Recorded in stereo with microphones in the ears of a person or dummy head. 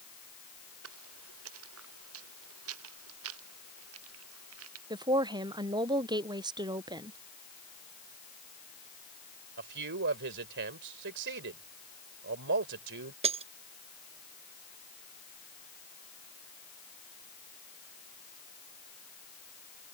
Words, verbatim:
Before him, a noble gateway stood open. A few of his attempts succeeded. A multitude...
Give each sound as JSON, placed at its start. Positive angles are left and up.
{"t": 0.8, "sound": "footsteps", "side_deg": -80}
{"t": 4.9, "sound": "a woman speaking", "side_deg": -15}
{"t": 9.6, "sound": "a man speaking", "side_deg": -65}
{"t": 13.2, "sound": "breaking glass", "side_deg": -35}